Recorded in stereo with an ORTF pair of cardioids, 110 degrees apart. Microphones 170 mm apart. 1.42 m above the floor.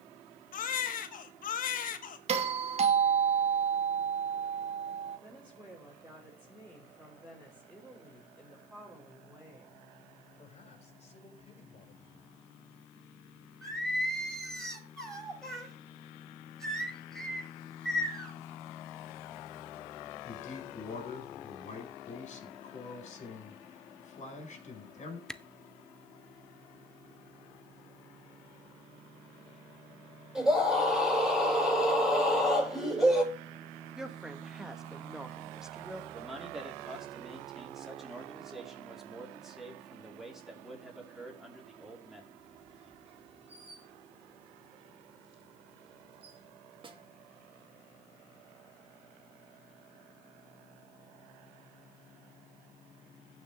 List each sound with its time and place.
0.5 s a baby crying: 55° left, 1.3 m
2.3 s a doorbell: 40° right, 1.8 m
5.2 s a woman speaking: straight ahead, 5.5 m
10.4 s a man speaking: 35° left, 6.5 m
13.6 s singing: straight ahead, 7 m
20.2 s a man speaking: 45° left, 5.5 m
25.3 s a camera shutter: 5° left, 0.6 m
30.4 s a scream: 5° right, 7 m
34.0 s a woman speaking: 5° right, 1.6 m
36.1 s a man speaking: 5° right, 4.5 m
42.4 s a squeak: 35° right, 3.5 m
46.8 s a snare drum: 30° right, 2 m